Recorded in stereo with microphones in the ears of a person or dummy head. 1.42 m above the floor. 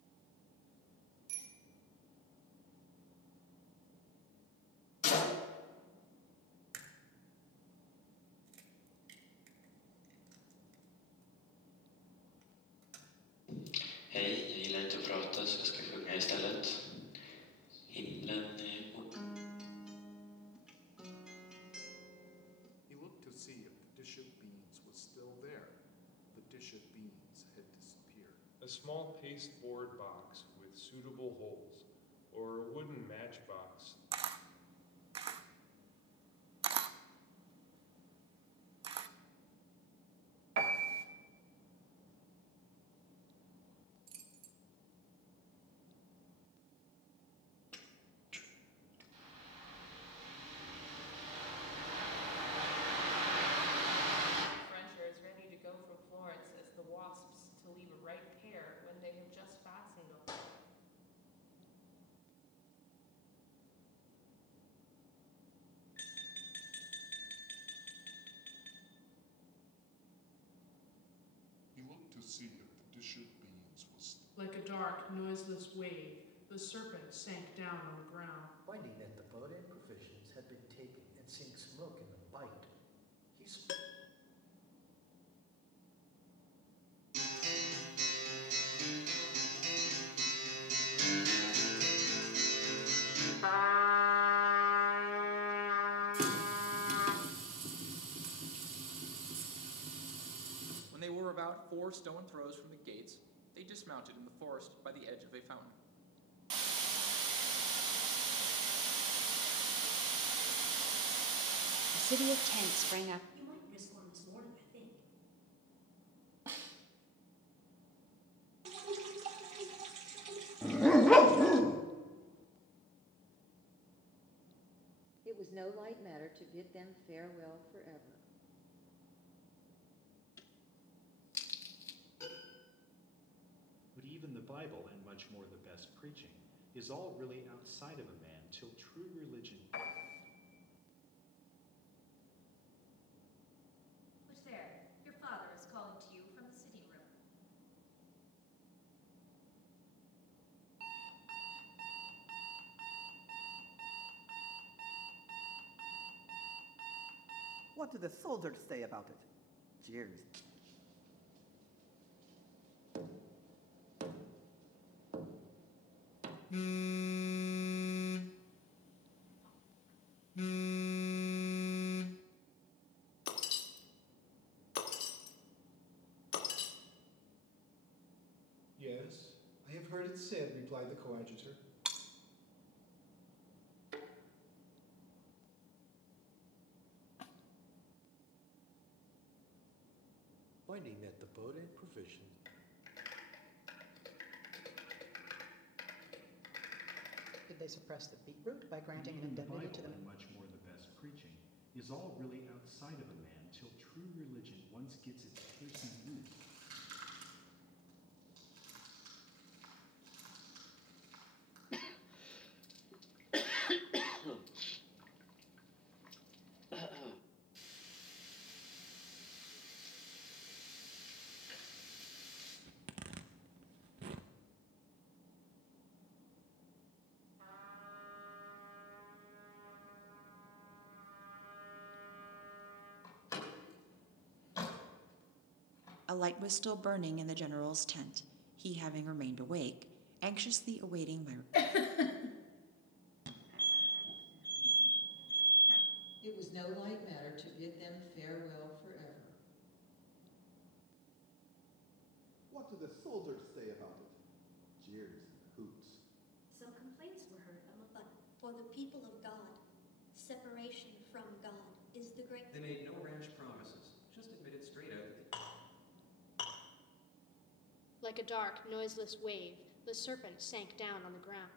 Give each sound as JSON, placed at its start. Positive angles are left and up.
{"t": 1.3, "sound": "a bicycle bell", "side_deg": -70, "distance_m": 5.0}
{"t": 5.0, "sound": "a door slam", "side_deg": 40, "distance_m": 6.0}
{"t": 6.7, "sound": "a crack", "side_deg": -70, "distance_m": 2.5}
{"t": 13.5, "sound": "singing", "side_deg": 40, "distance_m": 8.5}
{"t": 19.1, "sound": "a guitar", "side_deg": -5, "distance_m": 1.1}
{"t": 22.9, "sound": "a man speaking", "side_deg": 50, "distance_m": 1.7}
{"t": 28.6, "sound": "a man speaking", "side_deg": 40, "distance_m": 2.5}
{"t": 34.1, "sound": "a camera shutter", "side_deg": -30, "distance_m": 0.6}
{"t": 40.6, "sound": "a piano", "side_deg": -55, "distance_m": 1.5}
{"t": 44.1, "sound": "keys jangling", "side_deg": -55, "distance_m": 1.2}
{"t": 47.7, "sound": "footsteps", "side_deg": 5, "distance_m": 2.5}
{"t": 49.1, "sound": "a bird", "side_deg": -45, "distance_m": 7.5}
{"t": 54.5, "sound": "a woman speaking", "side_deg": 45, "distance_m": 3.5}
{"t": 60.3, "sound": "a gunshot", "side_deg": 20, "distance_m": 1.9}
{"t": 66.0, "sound": "tapping", "side_deg": 10, "distance_m": 4.0}
{"t": 71.8, "sound": "a man speaking", "side_deg": -50, "distance_m": 2.0}
{"t": 74.4, "sound": "a woman speaking", "side_deg": 60, "distance_m": 4.0}
{"t": 78.7, "sound": "a man speaking", "side_deg": -25, "distance_m": 2.5}
{"t": 83.7, "sound": "a piano", "side_deg": 55, "distance_m": 0.7}
{"t": 87.1, "sound": "a guitar", "side_deg": -50, "distance_m": 8.0}
{"t": 93.4, "sound": "a trumpet", "side_deg": 80, "distance_m": 1.7}
{"t": 96.1, "sound": "a running tap", "side_deg": -45, "distance_m": 2.0}
{"t": 100.9, "sound": "a man speaking", "side_deg": -75, "distance_m": 1.0}
{"t": 106.5, "sound": "a hiss", "side_deg": -35, "distance_m": 2.0}
{"t": 111.9, "sound": "a woman speaking", "side_deg": -40, "distance_m": 1.0}
{"t": 113.3, "sound": "a woman speaking", "side_deg": -60, "distance_m": 8.0}
{"t": 116.5, "sound": "a snare drum", "side_deg": -20, "distance_m": 1.8}
{"t": 118.7, "sound": "dripping", "side_deg": -35, "distance_m": 1.0}
{"t": 120.6, "sound": "a dog barking", "side_deg": 0, "distance_m": 1.0}
{"t": 125.2, "sound": "a woman speaking", "side_deg": -10, "distance_m": 0.9}
{"t": 130.4, "sound": "a crack", "side_deg": 15, "distance_m": 1.0}
{"t": 132.2, "sound": "a piano", "side_deg": 15, "distance_m": 7.5}
{"t": 133.9, "sound": "a man speaking", "side_deg": -15, "distance_m": 2.0}
{"t": 139.7, "sound": "a piano", "side_deg": 85, "distance_m": 6.0}
{"t": 144.3, "sound": "a woman speaking", "side_deg": 80, "distance_m": 6.0}
{"t": 150.8, "sound": "an alarm clock", "side_deg": -60, "distance_m": 1.6}
{"t": 157.8, "sound": "a man speaking", "side_deg": -20, "distance_m": 0.7}
{"t": 160.3, "sound": "tapping", "side_deg": -50, "distance_m": 1.3}
{"t": 166.5, "sound": "a phone buzzing", "side_deg": 35, "distance_m": 0.6}
{"t": 173.3, "sound": "breaking glass", "side_deg": 50, "distance_m": 1.9}
{"t": 178.8, "sound": "a man speaking", "side_deg": -40, "distance_m": 2.0}
{"t": 181.8, "sound": "chewing", "side_deg": -5, "distance_m": 1.1}
{"t": 183.9, "sound": "a thud", "side_deg": -60, "distance_m": 2.0}
{"t": 187.2, "sound": "a splash", "side_deg": 35, "distance_m": 0.8}
{"t": 190.7, "sound": "a man speaking", "side_deg": -45, "distance_m": 1.0}
{"t": 192.4, "sound": "typing on a keyboard", "side_deg": 20, "distance_m": 2.5}
{"t": 197.5, "sound": "a man speaking", "side_deg": -25, "distance_m": 1.3}
{"t": 198.9, "sound": "a man speaking", "side_deg": 0, "distance_m": 3.0}
{"t": 205.3, "sound": "tearing paper", "side_deg": -55, "distance_m": 5.5}
{"t": 211.7, "sound": "a cough", "side_deg": 5, "distance_m": 0.6}
{"t": 217.6, "sound": "frying", "side_deg": -5, "distance_m": 8.5}
{"t": 222.7, "sound": "a zipper", "side_deg": -30, "distance_m": 0.5}
{"t": 227.4, "sound": "a trumpet", "side_deg": -50, "distance_m": 7.0}
{"t": 233.0, "sound": "a door slam", "side_deg": 15, "distance_m": 5.0}
{"t": 236.1, "sound": "a woman speaking", "side_deg": -70, "distance_m": 0.7}
{"t": 241.5, "sound": "a giggle", "side_deg": 75, "distance_m": 2.5}
{"t": 243.3, "sound": "a fire alarm", "side_deg": -55, "distance_m": 1.2}
{"t": 246.2, "sound": "a woman speaking", "side_deg": 35, "distance_m": 6.0}
{"t": 252.5, "sound": "a man speaking", "side_deg": -40, "distance_m": 1.5}
{"t": 256.5, "sound": "a woman speaking", "side_deg": -20, "distance_m": 5.0}
{"t": 257.9, "sound": "a woman speaking", "side_deg": 55, "distance_m": 3.0}
{"t": 262.5, "sound": "a man speaking", "side_deg": 85, "distance_m": 5.0}
{"t": 265.3, "sound": "a clink", "side_deg": 30, "distance_m": 2.5}
{"t": 268.0, "sound": "a woman speaking", "side_deg": 25, "distance_m": 1.0}